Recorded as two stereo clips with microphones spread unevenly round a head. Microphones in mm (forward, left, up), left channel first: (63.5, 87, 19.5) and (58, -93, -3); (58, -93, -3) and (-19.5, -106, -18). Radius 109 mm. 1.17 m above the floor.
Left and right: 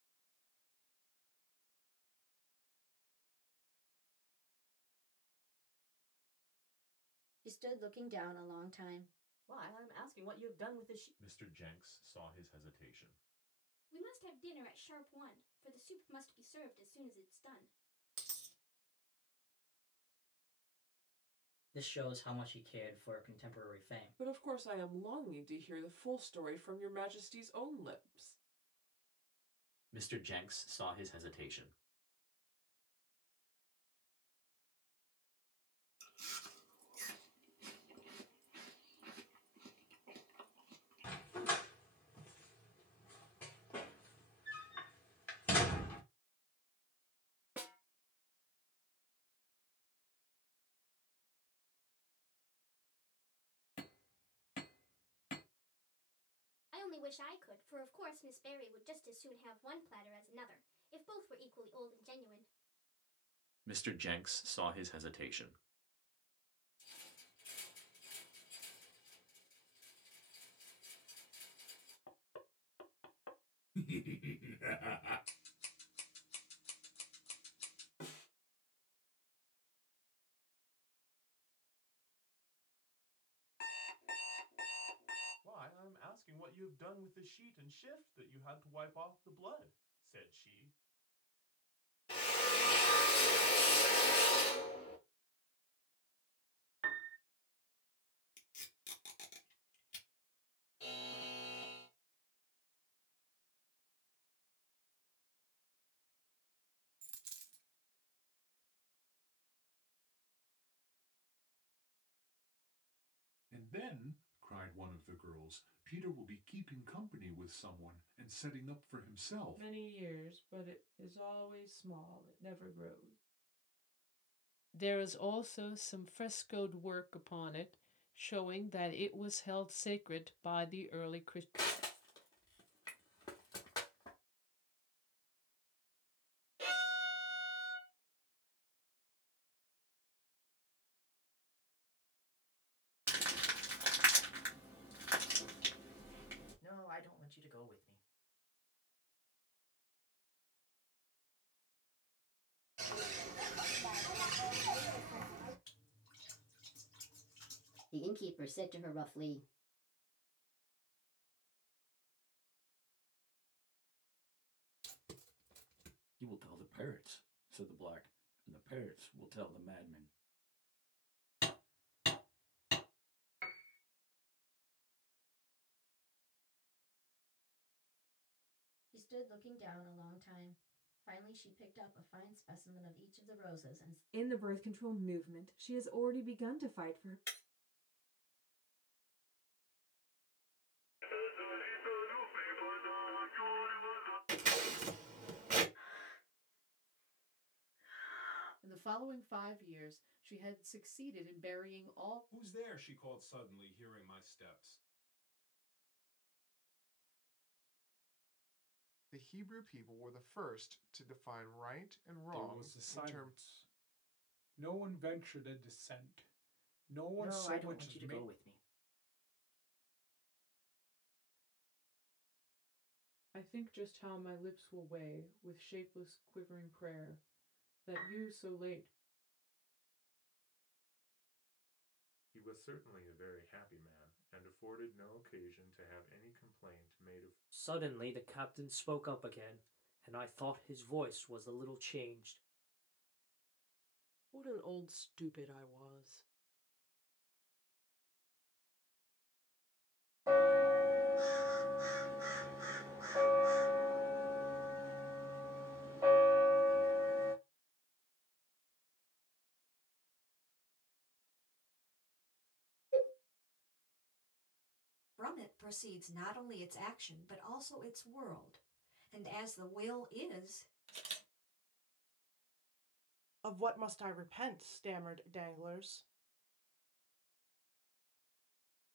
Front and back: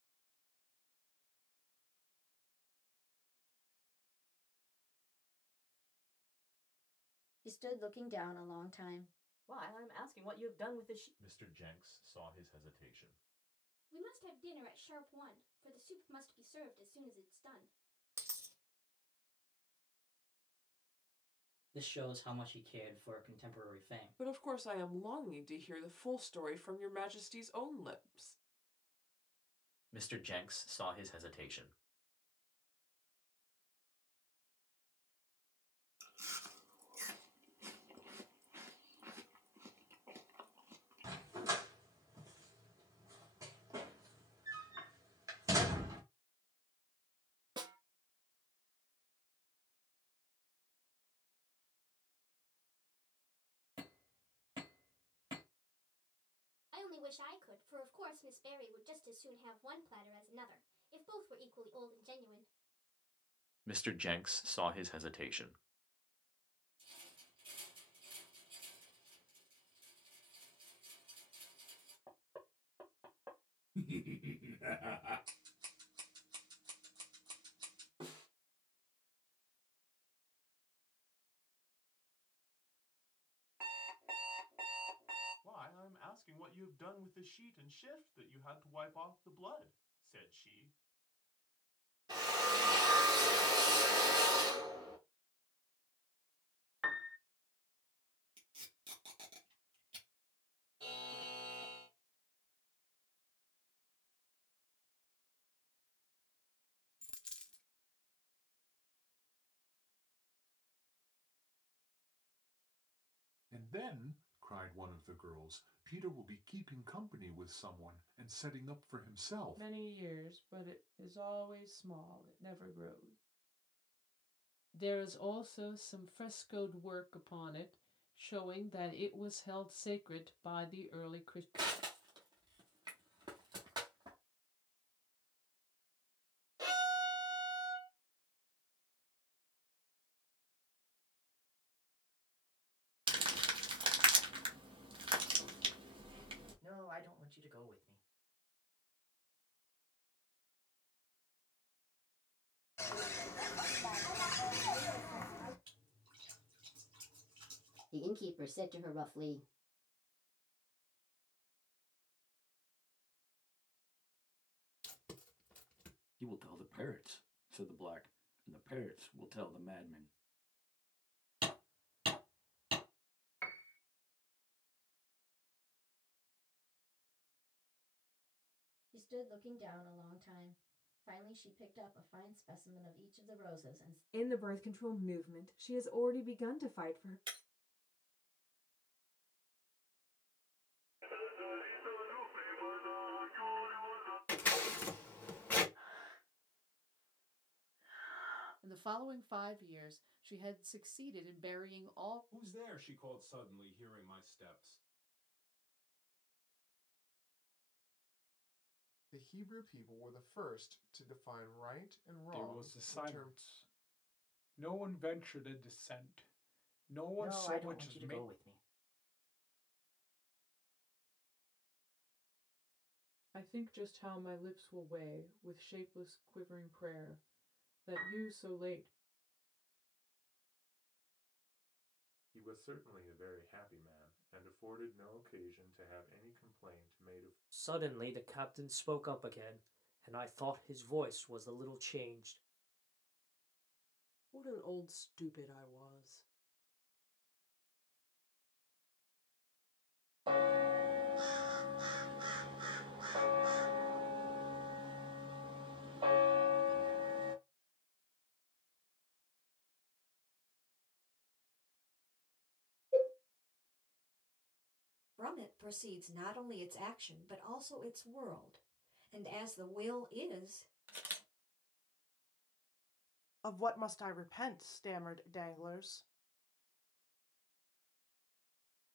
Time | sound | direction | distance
7.5 | a woman speaking | 50° right | 1.0 m
9.5 | a man speaking | 80° right | 1.5 m
11.2 | a man speaking | 150° left | 2 m
13.9 | a woman speaking | 150° left | 1.7 m
18.2 | a dropped coin | 110° right | 1.2 m
21.7 | a man speaking | 145° left | 1.6 m
24.2 | a woman speaking | 85° right | 1.0 m
29.9 | a man speaking | 75° right | 1.5 m
36.0 | chewing | 115° right | 0.9 m
41.0 | a dog barking | 150° left | 0.8 m
47.6 | a snare drum | 170° right | 0.6 m
53.8 | hammering | 135° left | 1.7 m
56.7 | a woman speaking | straight behind | 1.2 m
63.7 | a man speaking | 100° right | 0.7 m
66.8 | a rattle | 160° left | 1.9 m
72.1 | knocking | 110° left | 0.9 m
73.8 | laughter | 135° left | 0.8 m
75.3 | scissors | 140° left | 1.0 m
78.0 | a snare drum | 140° left | 1.4 m
83.6 | an alarm clock | 110° left | 1.0 m
85.4 | a man speaking | 75° right | 1.8 m
92.1 | a drill | 140° left | 1.0 m
96.8 | a piano | 70° right | 0.5 m
98.4 | tape being pulled | 145° left | 0.7 m
100.8 | a buzzer | 155° left | 1.5 m
107.0 | a dropped coin | 65° right | 0.8 m
113.5 | a man speaking | 145° right | 0.8 m
119.6 | a woman speaking | 150° right | 1.1 m
124.7 | a woman speaking | 35° left | 0.5 m
131.5 | crushing | 150° left | 0.8 m
136.6 | a violin | 150° right | 1.1 m
143.1 | crumpling | 175° right | 0.8 m
146.6 | a man speaking | 140° left | 1.8 m
152.8 | a bird | 40° right | 0.8 m
155.7 | a splash | 155° left | 2.5 m
157.9 | a woman speaking | 175° left | 0.8 m
164.8 | tape being pulled | 60° right | 1.8 m
166.2 | a man speaking | 95° right | 1.4 m
171.4 | hammering | 165° left | 2 m
173.4 | a piano | 55° right | 0.9 m
178.9 | a woman speaking | 160° left | 2 m
184.1 | a woman speaking | 35° right | 1.9 m
187.3 | breaking glass | 160° left | 1.1 m
191.0 | singing | 115° left | 0.7 m
194.3 | scissors | 45° right | 1.4 m
195.8 | breathing | 115° left | 1.7 m
198.6 | a woman speaking | 150° right | 0.7 m
202.3 | a man speaking | 145° left | 2 m
209.1 | a man speaking | straight ahead | 0.9 m
212.3 | a man speaking | 70° right | 1.2 m
217.2 | a man speaking | 125° left | 2 m
223.3 | a woman speaking | 175° left | 0.8 m
227.9 | a piano | 145° left | 1.1 m
232.3 | a man speaking | 140° left | 1.0 m
237.5 | a man speaking | 165° right | 0.5 m
244.3 | a woman speaking | 20° right | 0.6 m
250.3 | a bell | 170° right | 0.7 m
262.9 | a cowbell | 135° left | 2.0 m
265.2 | a woman speaking | 160° left | 2 m
270.9 | a camera shutter | 110° right | 0.9 m
273.4 | a woman speaking | 35° right | 0.7 m